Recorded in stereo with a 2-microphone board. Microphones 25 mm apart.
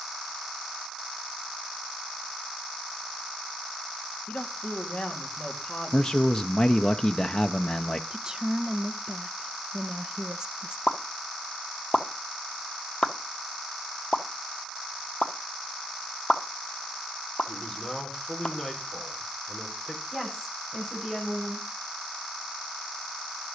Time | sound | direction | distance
4.3 | a man speaking | 60° left (ahead or behind) | 3 m
5.9 | a man speaking | 35° left (ahead or behind) | 0.7 m
8.1 | a woman speaking | 30° right (ahead or behind) | 1.1 m
10.9 | a pop | 40° left (ahead or behind) | 1.3 m
17.5 | a man speaking | 20° left (ahead or behind) | 4.5 m
20.1 | a woman speaking | 15° left (ahead or behind) | 8.5 m